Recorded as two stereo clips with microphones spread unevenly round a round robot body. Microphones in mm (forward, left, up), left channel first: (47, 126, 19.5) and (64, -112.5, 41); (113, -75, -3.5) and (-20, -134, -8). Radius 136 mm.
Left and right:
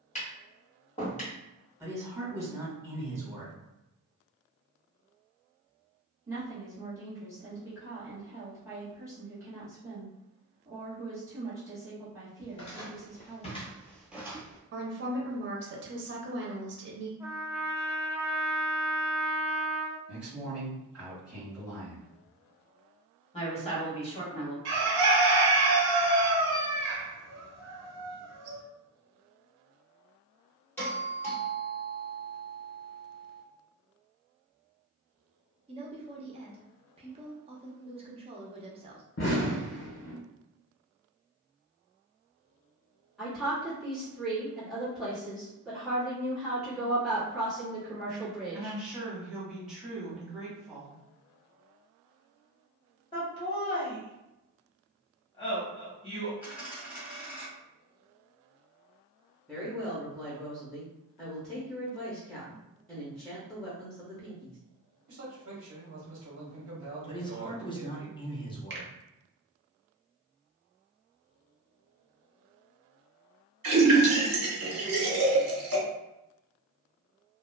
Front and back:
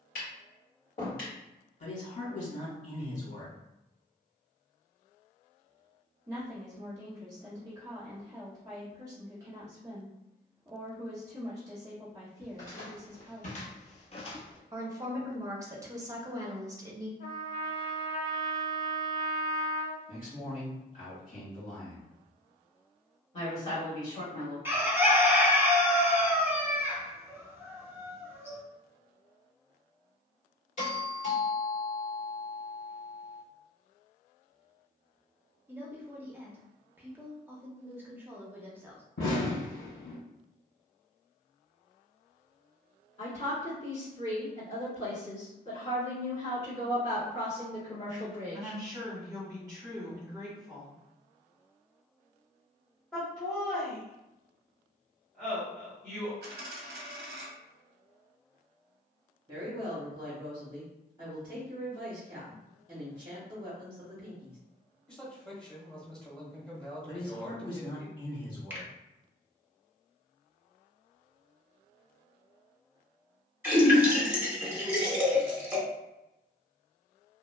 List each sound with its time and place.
0.1 s tapping: 40° left, 1.7 m
1.8 s a man speaking: 5° right, 1.7 m
6.3 s a woman speaking: 155° right, 1.3 m
12.4 s footsteps: 60° left, 1.2 m; by 14.6 s 25° right, 0.9 m
14.7 s a woman speaking: 100° right, 0.7 m
17.2 s a trumpet: 5° right, 0.5 m
20.1 s a man speaking: straight ahead, 1.8 m
23.3 s a woman speaking: 40° left, 1.5 m
24.6 s a bird: 80° right, 0.8 m
30.8 s a doorbell: 20° left, 2.0 m
35.7 s a woman speaking: 115° right, 0.6 m
39.2 s an explosion: 60° left, 1.3 m
43.2 s a woman speaking: 10° left, 1.4 m
48.5 s a woman speaking: straight behind, 1.0 m
53.1 s laughter: 105° left, 1.0 m
56.4 s a dropped coin: 170° right, 0.5 m
59.5 s a woman speaking: 170° left, 0.6 m
65.1 s a man speaking: 60° right, 1.1 m
67.1 s a man speaking: 55° left, 0.7 m
68.7 s a finger snap: 85° right, 0.8 m
73.6 s a splash: 80° right, 1.2 m